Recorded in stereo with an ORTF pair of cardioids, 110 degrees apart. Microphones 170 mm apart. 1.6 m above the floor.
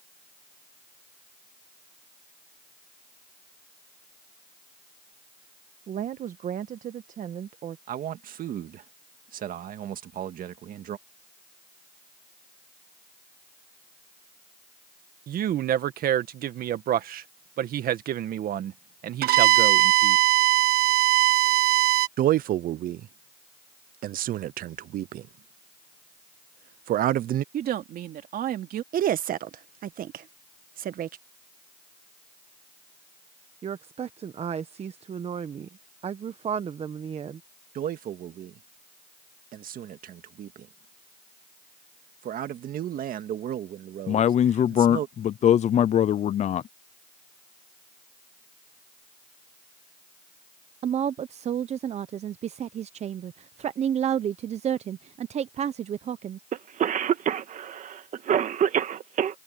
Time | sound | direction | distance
5.9 | a woman speaking | 50° right | ?
7.9 | a man speaking | 60° right | ?
15.3 | a man speaking | 60° right | ?
19.2 | a violin | 65° right | ?
22.2 | a man speaking | 60° right | ?
27.5 | a woman speaking | 60° right | ?
28.9 | a woman speaking | 55° right | ?
33.6 | a woman speaking | 40° right | ?
37.8 | a man speaking | 60° right | ?
44.1 | a man speaking | 40° left | ?
50.8 | a woman speaking | 40° right | ?
56.5 | a cough | 50° right | ?